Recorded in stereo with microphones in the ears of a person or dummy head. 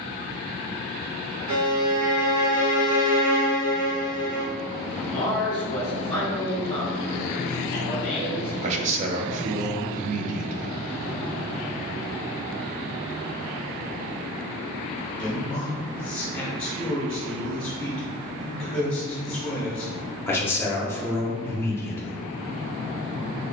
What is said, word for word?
Mars was finally gone. Remains... I shall set out for Lowell immediately. Then Mars acts furiously with his feet, curses and swears. I shall set out for Rome immediately.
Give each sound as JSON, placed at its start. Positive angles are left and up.
{"t": 1.5, "sound": "a violin", "side_deg": -50, "distance_m": 1.9}
{"t": 5.0, "sound": "a man speaking", "side_deg": 10, "distance_m": 1.7}
{"t": 8.6, "sound": "a man speaking", "side_deg": -40, "distance_m": 0.6}
{"t": 15.2, "sound": "a man speaking", "side_deg": 15, "distance_m": 0.8}
{"t": 20.3, "sound": "a man speaking", "side_deg": 10, "distance_m": 1.0}